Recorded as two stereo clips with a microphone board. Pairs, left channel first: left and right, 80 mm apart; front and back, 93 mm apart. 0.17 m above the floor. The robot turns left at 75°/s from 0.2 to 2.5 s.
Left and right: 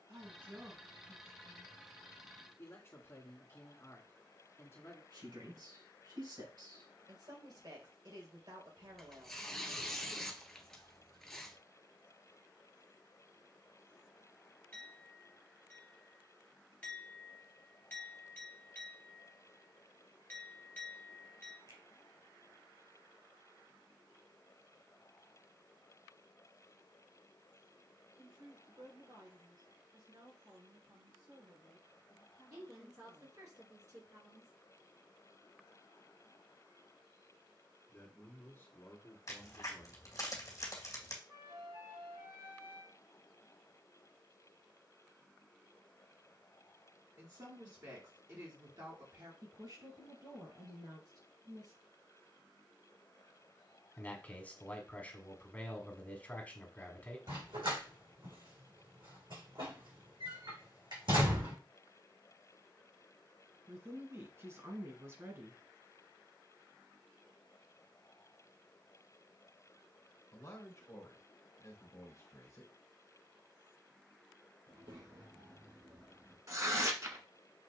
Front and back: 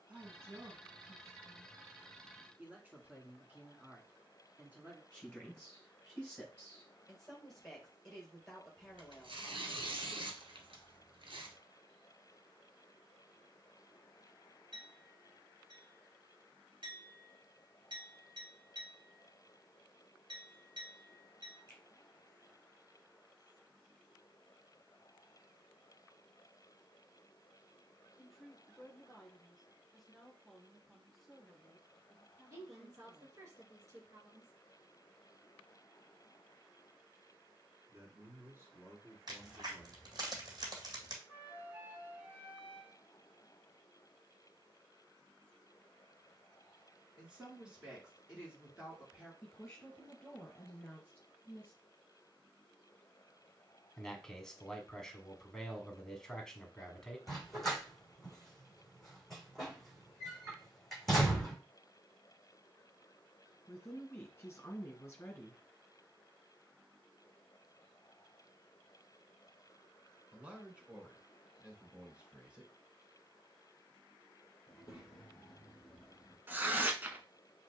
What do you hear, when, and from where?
0.1 s a woman speaking: 115° right, 1.4 m; by 1.7 s 125° left, 1.4 m
2.6 s a man speaking: 120° left, 1.8 m
5.1 s a man speaking: 80° right, 3.5 m
7.1 s a woman speaking: 85° right, 3.5 m
8.8 s tearing paper: 175° left, 1.0 m
14.7 s a clink: 160° left, 2 m
21.7 s a finger snap: 75° right, 2.5 m
28.2 s a woman speaking: 90° right, 2.5 m
32.5 s a woman speaking: 130° right, 2.5 m
37.9 s a man speaking: 130° left, 1.9 m
39.3 s a crack: 140° left, 1.8 m
41.3 s a flute: 110° right, 4 m
47.2 s a woman speaking: 100° right, 2.5 m
49.4 s a woman speaking: 70° right, 3 m
54.0 s a man speaking: 70° left, 1.2 m
57.3 s a dog barking: 90° right, 3 m
63.7 s a woman speaking: 60° right, 2.5 m
70.3 s a man speaking: 110° left, 2 m
74.7 s a child speaking: 90° right, 3.5 m
76.5 s tearing paper: 120° right, 0.8 m